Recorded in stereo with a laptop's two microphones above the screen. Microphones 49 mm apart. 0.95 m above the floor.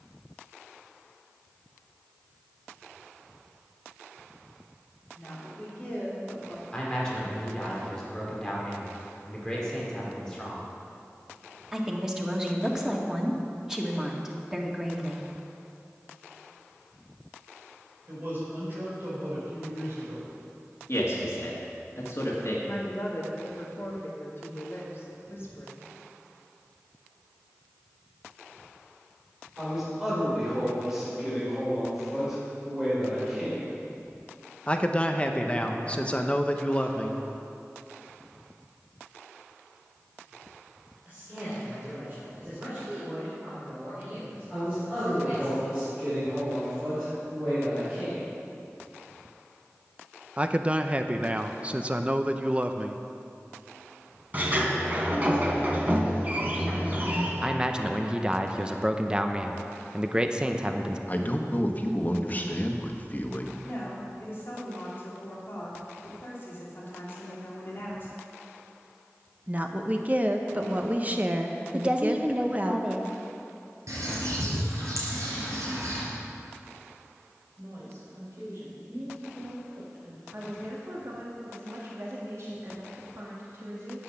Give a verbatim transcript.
I imagine a moody dialect is broken down and, and the great saints haven't been strong. I think Miss DeRosier looks like one, she remarked, very gravely. Yes, she said. That sort of thing. My beloved put her forefinger to her lips, whispering. I was utterly hopeless of getting home on foot the way that I came. I could die happy now, since I know that you love me. Askance in my direction is as much Leroy from the Morning News I was as utterly hopeless of getting home on foot the way that I came. I could die happy now, since I know that you love me. I imagine that when he died, he was a broken down man, and the great saints haven't been. I don't know if you will understand my feeling. No, it is so illogical or far. It occurs easy sometimes to make no one an out. Not what we give, but what we share. Who doesn't even know what love is. Noise, confusion, music without equipment. I was therefore going with as much resignation as I could find to resume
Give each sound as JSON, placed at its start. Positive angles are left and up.
{"t": 5.2, "sound": "a woman speaking", "side_deg": 25, "distance_m": 2.5}
{"t": 6.7, "sound": "a man speaking", "side_deg": 15, "distance_m": 2.5}
{"t": 11.7, "sound": "a woman speaking", "side_deg": -10, "distance_m": 1.9}
{"t": 18.1, "sound": "a man speaking", "side_deg": -40, "distance_m": 4.5}
{"t": 20.9, "sound": "a man speaking", "side_deg": 60, "distance_m": 2.0}
{"t": 22.7, "sound": "a woman speaking", "side_deg": 45, "distance_m": 1.7}
{"t": 29.6, "sound": "a man speaking", "side_deg": -5, "distance_m": 4.5}
{"t": 34.7, "sound": "a man speaking", "side_deg": 25, "distance_m": 0.7}
{"t": 41.0, "sound": "a man speaking", "side_deg": -30, "distance_m": 3.0}
{"t": 44.5, "sound": "a man speaking", "side_deg": -15, "distance_m": 4.5}
{"t": 50.4, "sound": "a man speaking", "side_deg": -20, "distance_m": 0.5}
{"t": 54.3, "sound": "a sliding door", "side_deg": -35, "distance_m": 2.0}
{"t": 57.4, "sound": "a man speaking", "side_deg": -15, "distance_m": 0.7}
{"t": 61.1, "sound": "a man speaking", "side_deg": 35, "distance_m": 1.2}
{"t": 63.6, "sound": "a woman speaking", "side_deg": 40, "distance_m": 3.0}
{"t": 69.5, "sound": "a woman speaking", "side_deg": -30, "distance_m": 1.0}
{"t": 71.7, "sound": "a woman speaking", "side_deg": -20, "distance_m": 0.6}
{"t": 73.9, "sound": "a bird", "side_deg": -75, "distance_m": 4.5}
{"t": 77.6, "sound": "a woman speaking", "side_deg": -60, "distance_m": 4.0}
{"t": 80.3, "sound": "a woman speaking", "side_deg": -65, "distance_m": 1.7}